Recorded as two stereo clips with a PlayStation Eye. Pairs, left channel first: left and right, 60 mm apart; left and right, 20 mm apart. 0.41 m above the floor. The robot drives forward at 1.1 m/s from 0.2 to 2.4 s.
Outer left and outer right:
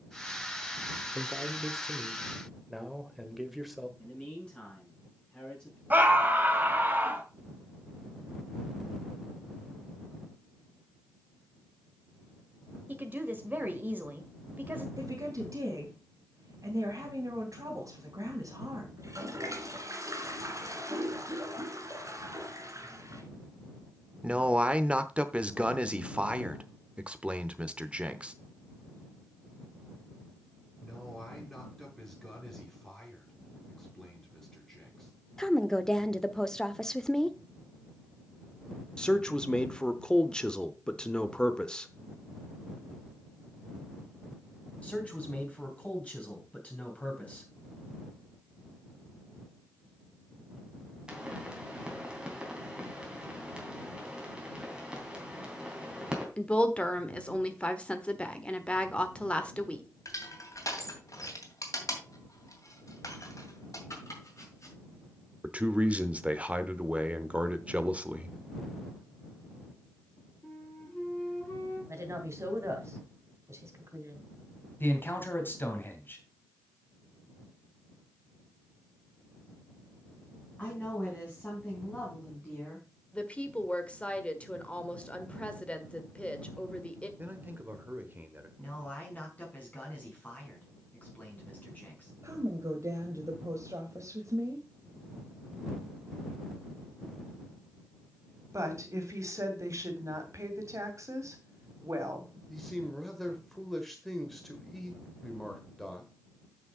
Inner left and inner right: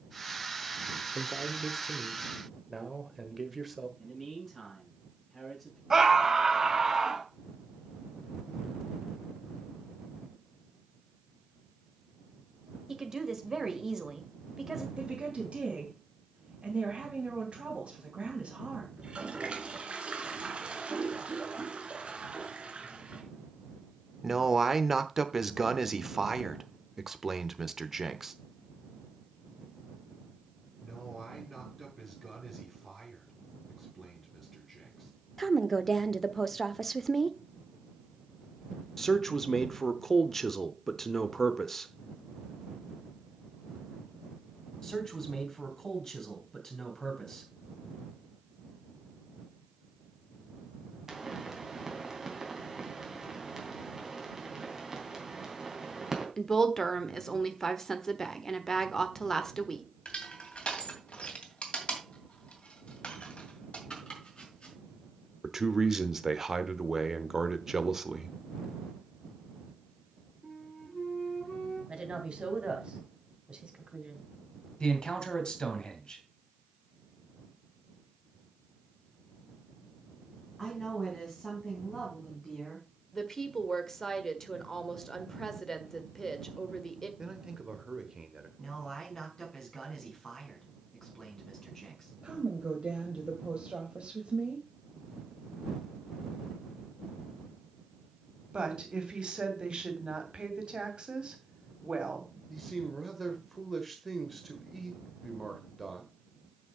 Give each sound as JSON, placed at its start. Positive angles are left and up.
{"t": 1.1, "sound": "a man speaking", "side_deg": 0, "distance_m": 1.0}
{"t": 4.0, "sound": "a man speaking", "side_deg": 15, "distance_m": 5.5}
{"t": 5.9, "sound": "a scream", "side_deg": -25, "distance_m": 1.9}
{"t": 12.9, "sound": "a woman speaking", "side_deg": -30, "distance_m": 1.4}
{"t": 15.0, "sound": "a woman speaking", "side_deg": -65, "distance_m": 3.5}
{"t": 19.0, "sound": "a toilet flushing", "side_deg": -60, "distance_m": 2.0}
{"t": 24.2, "sound": "a man speaking", "side_deg": -20, "distance_m": 0.8}
{"t": 30.8, "sound": "a man speaking", "side_deg": 5, "distance_m": 6.5}
{"t": 35.4, "sound": "a woman speaking", "side_deg": 10, "distance_m": 0.8}
{"t": 39.0, "sound": "a man speaking", "side_deg": 15, "distance_m": 0.8}
{"t": 44.8, "sound": "a man speaking", "side_deg": 25, "distance_m": 2.5}
{"t": 51.1, "sound": "a pop", "side_deg": -15, "distance_m": 3.0}
{"t": 56.4, "sound": "a woman speaking", "side_deg": 20, "distance_m": 1.3}
{"t": 60.0, "sound": "crushing", "side_deg": 65, "distance_m": 2.5}
{"t": 63.9, "sound": "chopping", "side_deg": 50, "distance_m": 5.0}
{"t": 65.4, "sound": "a man speaking", "side_deg": -20, "distance_m": 0.9}
{"t": 70.4, "sound": "a flute", "side_deg": 15, "distance_m": 5.5}
{"t": 71.9, "sound": "a woman speaking", "side_deg": -50, "distance_m": 2.5}
{"t": 74.8, "sound": "a man speaking", "side_deg": 35, "distance_m": 2.5}
{"t": 80.6, "sound": "a woman speaking", "side_deg": 20, "distance_m": 3.5}
{"t": 83.1, "sound": "a woman speaking", "side_deg": 20, "distance_m": 1.5}
{"t": 87.2, "sound": "a man speaking", "side_deg": -30, "distance_m": 1.6}
{"t": 88.6, "sound": "a man speaking", "side_deg": 25, "distance_m": 5.0}
{"t": 92.2, "sound": "a woman speaking", "side_deg": -60, "distance_m": 1.7}
{"t": 98.5, "sound": "a woman speaking", "side_deg": -55, "distance_m": 2.5}
{"t": 102.5, "sound": "a man speaking", "side_deg": 5, "distance_m": 1.4}